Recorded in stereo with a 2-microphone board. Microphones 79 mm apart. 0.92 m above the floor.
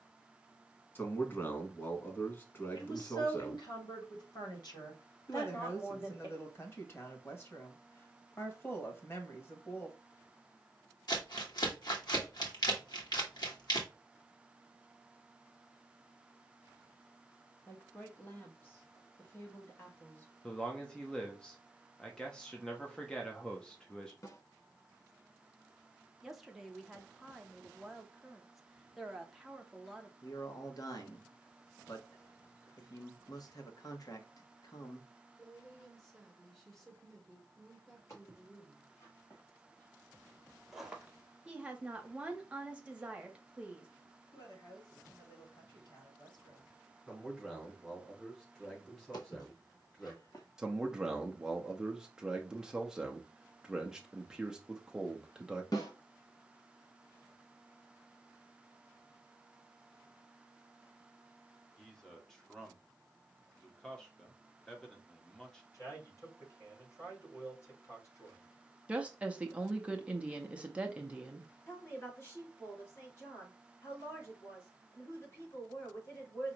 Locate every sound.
0.9 s a man speaking: 25° left (ahead or behind), 1.4 m
2.7 s a woman speaking: 60° left (ahead or behind), 2 m
5.3 s a woman speaking: 35° left (ahead or behind), 1.4 m
11.1 s crumpling: 60° left (ahead or behind), 1.5 m
17.7 s a woman speaking: 25° left (ahead or behind), 1.0 m
20.4 s a man speaking: 10° left (ahead or behind), 0.9 m
24.2 s a snare drum: 40° left (ahead or behind), 0.7 m
26.2 s a woman speaking: 5° right (ahead or behind), 1.0 m
30.2 s a man speaking: 50° left (ahead or behind), 1.2 m
35.4 s a woman speaking: centre (ahead or behind), 1.6 m
38.1 s footsteps: 40° left (ahead or behind), 3 m; by 41.1 s 20° right (ahead or behind), 1.0 m
41.5 s a woman speaking: 15° right (ahead or behind), 1.3 m
44.3 s a woman speaking: 55° left (ahead or behind), 2 m
47.1 s a man speaking: 5° left (ahead or behind), 3 m
49.1 s footsteps: 55° left (ahead or behind), 1.9 m; by 50.5 s 50° left (ahead or behind), 1.5 m
50.6 s a man speaking: 10° right (ahead or behind), 0.7 m
55.7 s a snare drum: 50° left (ahead or behind), 1.3 m
61.8 s a man speaking: 5° left (ahead or behind), 1.3 m
65.7 s a man speaking: 40° left (ahead or behind), 3.5 m
68.9 s a woman speaking: 15° right (ahead or behind), 0.8 m
71.7 s a woman speaking: 30° left (ahead or behind), 3 m